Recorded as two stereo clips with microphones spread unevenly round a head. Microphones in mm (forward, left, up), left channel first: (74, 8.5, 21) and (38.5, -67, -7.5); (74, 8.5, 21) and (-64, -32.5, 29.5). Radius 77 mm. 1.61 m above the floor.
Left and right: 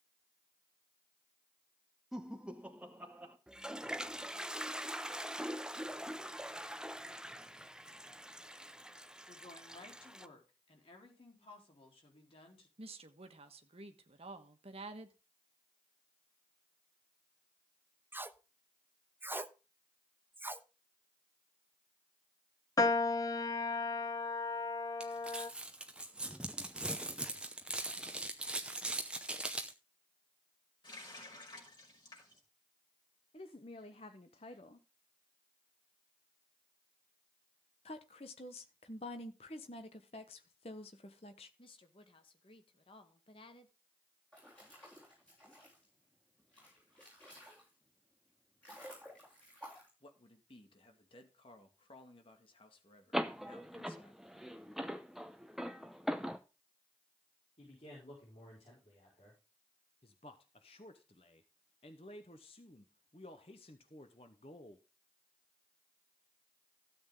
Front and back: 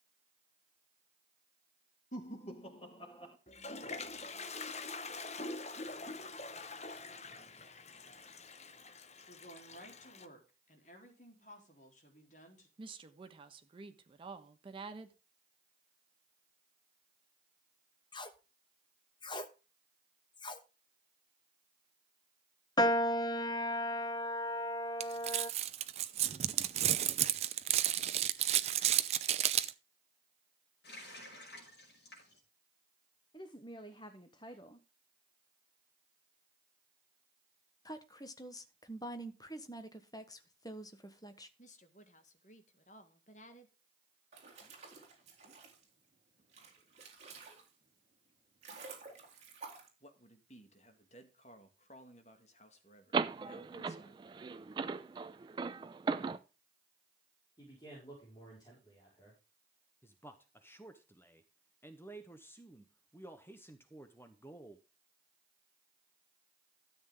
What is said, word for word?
We're going right to work, and everything possible shall be done to... Mister Woodhouse agreed to it all, but added, it isn't merely having a title. Cut crystals combining prismatic effects with those of reflection. Mister Woodhouse agreed to it all, but added, what would it be to have the dead Carl crawling about his house forever? He began looking more intently at her. Is but a short delay, and late or soon we all hasten towards one goal.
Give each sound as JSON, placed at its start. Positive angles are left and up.
{"t": 2.1, "sound": "laughter", "azimuth_deg": -20, "distance_m": 1.2}
{"t": 3.5, "sound": "a toilet flushing", "azimuth_deg": -15, "distance_m": 0.8}
{"t": 9.3, "sound": "a woman speaking", "azimuth_deg": 60, "distance_m": 3.5}
{"t": 12.8, "sound": "a woman speaking", "azimuth_deg": -110, "distance_m": 1.3}
{"t": 18.1, "sound": "tape being pulled", "azimuth_deg": -35, "distance_m": 1.0}
{"t": 22.8, "sound": "a piano", "azimuth_deg": 80, "distance_m": 0.6}
{"t": 25.0, "sound": "crumpling", "azimuth_deg": 150, "distance_m": 0.7}
{"t": 30.8, "sound": "a running tap", "azimuth_deg": 35, "distance_m": 5.5}
{"t": 33.3, "sound": "a woman speaking", "azimuth_deg": 80, "distance_m": 0.9}
{"t": 37.9, "sound": "a woman speaking", "azimuth_deg": 85, "distance_m": 1.2}
{"t": 41.6, "sound": "a woman speaking", "azimuth_deg": 65, "distance_m": 1.7}
{"t": 44.3, "sound": "a splash", "azimuth_deg": 150, "distance_m": 3.5}
{"t": 50.0, "sound": "a man speaking", "azimuth_deg": 65, "distance_m": 2.0}
{"t": 53.1, "sound": "a door slam", "azimuth_deg": 140, "distance_m": 0.7}
{"t": 57.6, "sound": "a man speaking", "azimuth_deg": 85, "distance_m": 5.0}
{"t": 60.0, "sound": "a man speaking", "azimuth_deg": 95, "distance_m": 0.9}